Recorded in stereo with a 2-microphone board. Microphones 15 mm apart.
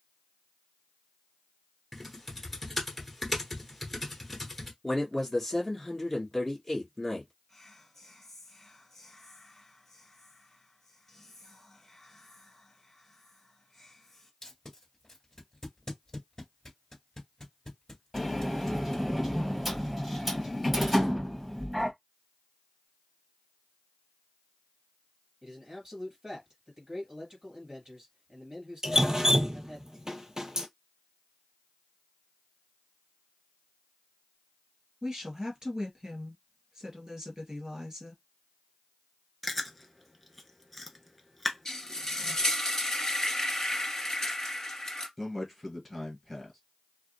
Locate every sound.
1.9 s typing on a keyboard: centre (ahead or behind), 1.4 m
4.8 s a man speaking: centre (ahead or behind), 1.2 m
7.5 s whispering: 20° left (ahead or behind), 1.3 m
14.4 s tape being pulled: 25° left (ahead or behind), 1.9 m
18.1 s a sliding door: 10° right (ahead or behind), 1.8 m
25.4 s a man speaking: 35° right (ahead or behind), 2.0 m
28.8 s dripping: 35° right (ahead or behind), 0.5 m
35.0 s a woman speaking: 40° right (ahead or behind), 1.5 m
39.4 s chewing: centre (ahead or behind), 0.7 m
41.6 s frying: 35° left (ahead or behind), 1.9 m
45.2 s a man speaking: 5° right (ahead or behind), 1.9 m